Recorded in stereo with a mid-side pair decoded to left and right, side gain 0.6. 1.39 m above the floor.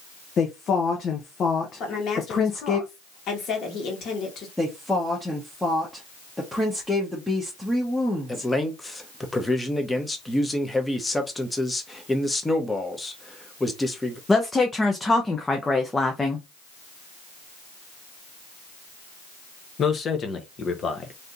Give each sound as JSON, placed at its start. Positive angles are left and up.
{"t": 0.4, "sound": "a woman speaking", "azimuth_deg": 40, "distance_m": 0.9}
{"t": 1.8, "sound": "a woman speaking", "azimuth_deg": 55, "distance_m": 1.9}
{"t": 4.6, "sound": "a woman speaking", "azimuth_deg": 10, "distance_m": 1.2}
{"t": 8.3, "sound": "a man speaking", "azimuth_deg": 10, "distance_m": 1.1}
{"t": 14.3, "sound": "a woman speaking", "azimuth_deg": 15, "distance_m": 0.7}
{"t": 19.8, "sound": "a man speaking", "azimuth_deg": 40, "distance_m": 1.0}